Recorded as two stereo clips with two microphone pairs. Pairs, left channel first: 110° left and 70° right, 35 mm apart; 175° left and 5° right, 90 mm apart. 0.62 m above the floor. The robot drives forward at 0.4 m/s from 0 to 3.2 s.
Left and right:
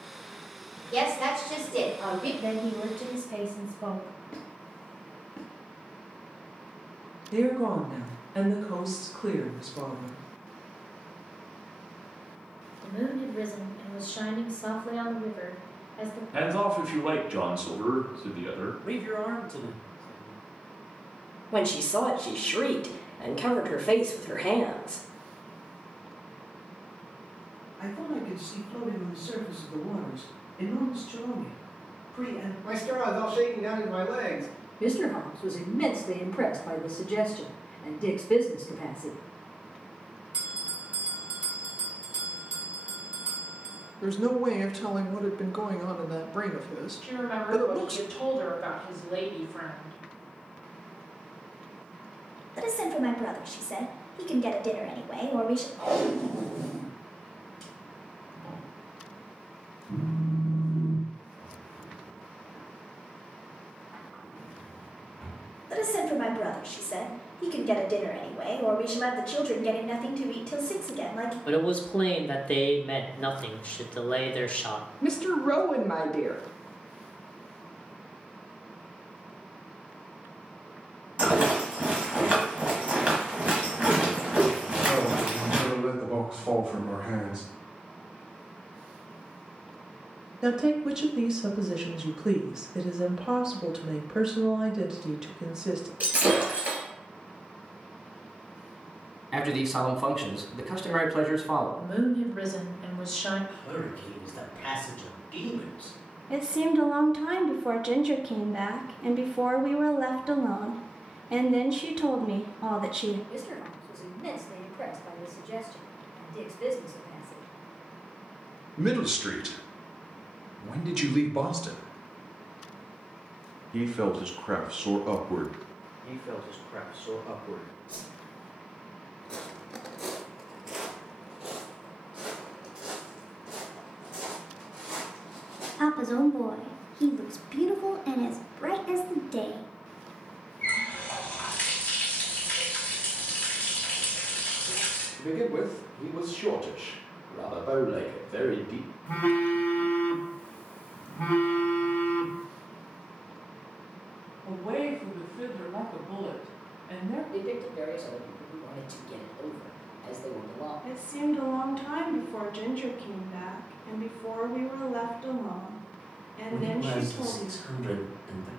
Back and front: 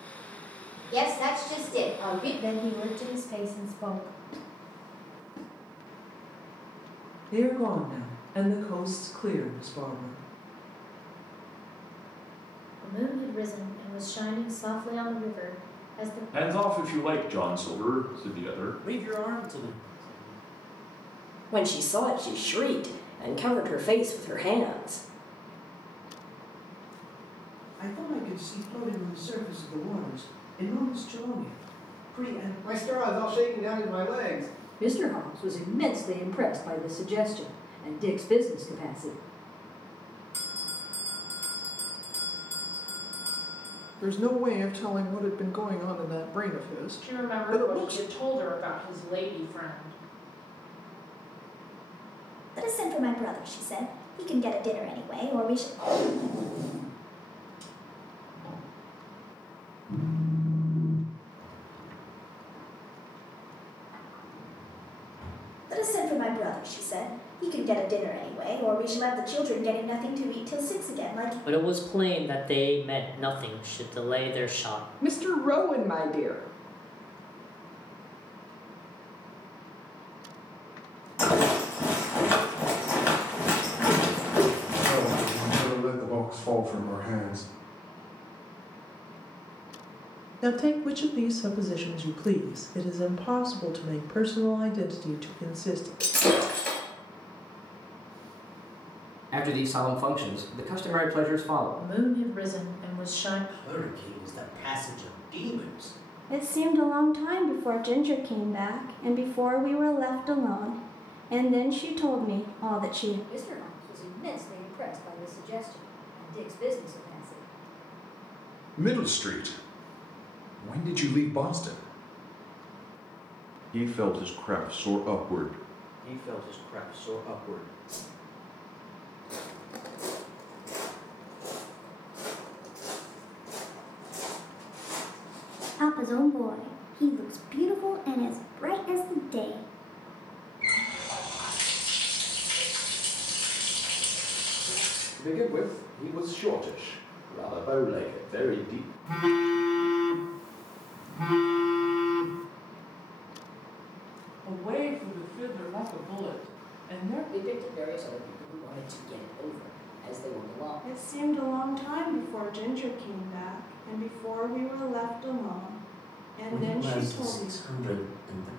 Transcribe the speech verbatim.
Yes, that's just it. I'll read. Then he lifted his face and spoke. They're gone now, and the coast's clear, Miss Barbara. The moon had risen and was shining softly on the river as the... Hands off if you like, John Silver, said the other. Leave your arm to them. When she saw it, she shrieked and covered her face with her hands. I thought I could see floating on the surface of the waters enormous Chilonia. Pre and... My straw is all shaking down into my legs. Mister Holmes was immensely impressed by this suggestion and Dick's business capacity. There's no way of telling what had been going on in that brain of his. She remembered what looks... he had told her about his lady friend. Let us send for my brother, she said. He can get a dinner anyway, or we should... Let us send for my brother, she said. He can get a dinner anyway, or we shall have the children getting nothing to eat till six again, like... But it was plain that they meant nothing should delay their shot. Mister Rowan, my dear. Fall from our hands. Now take which of these suppositions you please. It is impossible to make personal identity to consist. After these solemn functions, the customary pleasures follow. The moon had risen and was shining. Hurricane is the passage of demons. It seemed a long time before Ginger came back, and before we were left alone. And then she told me all that she... Mister Holmes was immensely impressed by this suggestion. Dick's business capacity. Middle Street. When did you leave Boston? He felt his craft soar upward. He felt his craft soar upward. Papa's own boy. He looks beautiful and as bright as the day. To begin with, he was shortish, rather bow-legged, very deep. Away from the fiddler like a bullet, and there we picked up various other people who wanted to get it over as they went along. It seemed a long time before Ginger came back, and before we were left alone. And when then she told me. six hundred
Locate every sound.
0.9 s a woman speaking: 160° right, 2.5 m; by 2.3 s 165° right, 3 m
2.4 s a woman speaking: 110° right, 2.5 m; by 4.1 s 115° right, 2.5 m
4.3 s a squeak: 165° left, 0.9 m
7.3 s a woman speaking: 145° right, 0.8 m
12.8 s a woman speaking: 150° left, 1.4 m
16.3 s a man speaking: 115° right, 1.4 m
18.8 s a man speaking: 155° left, 0.8 m
21.5 s a woman speaking: 165° left, 1.3 m
27.8 s a man speaking: 145° right, 1.4 m
32.6 s a man speaking: 160° right, 2 m
34.8 s a woman speaking: 105° left, 0.7 m
40.3 s a bell: 125° right, 0.6 m
44.0 s a woman speaking: straight behind, 0.5 m
47.0 s a woman speaking: 170° right, 2.5 m
52.6 s a woman speaking: 105° left, 0.9 m
55.8 s tape being pulled: 170° right, 2 m
59.9 s a phone buzzing: straight behind, 1.7 m
61.4 s a drawer: 165° right, 2.5 m
65.7 s a woman speaking: 170° left, 1.5 m
71.5 s a man speaking: 120° left, 0.6 m
75.0 s a woman speaking: 120° left, 0.6 m
81.2 s a rattle: 125° right, 1.5 m
84.6 s a man speaking: 140° right, 1.3 m
90.4 s a woman speaking: 115° right, 0.6 m
96.0 s breaking glass: 115° right, 1.8 m
99.3 s a man speaking: 25° left, 0.7 m
101.8 s a woman speaking: 175° right, 1.2 m
103.5 s a man speaking: 145° left, 1.7 m
106.3 s a woman speaking: 20° right, 0.5 m
113.3 s a woman speaking: 170° right, 2 m
118.8 s a man speaking: 145° right, 0.8 m
123.7 s a man speaking: 60° right, 0.6 m
126.0 s a man speaking: 115° right, 2 m
127.9 s a whoosh: 135° left, 2 m
129.2 s footsteps: 115° left, 0.6 m; by 135.7 s 130° right, 3 m
135.8 s a woman speaking: 145° left, 0.5 m
140.6 s a running tap: 155° left, 0.9 m
145.2 s a man speaking: 150° right, 2.5 m
149.1 s a phone buzzing: 85° left, 0.5 m
154.5 s a woman speaking: 115° right, 0.9 m
157.3 s a man speaking: 130° left, 1.4 m
160.8 s a woman speaking: 140° left, 1.3 m
166.5 s a man speaking: 170° right, 2.5 m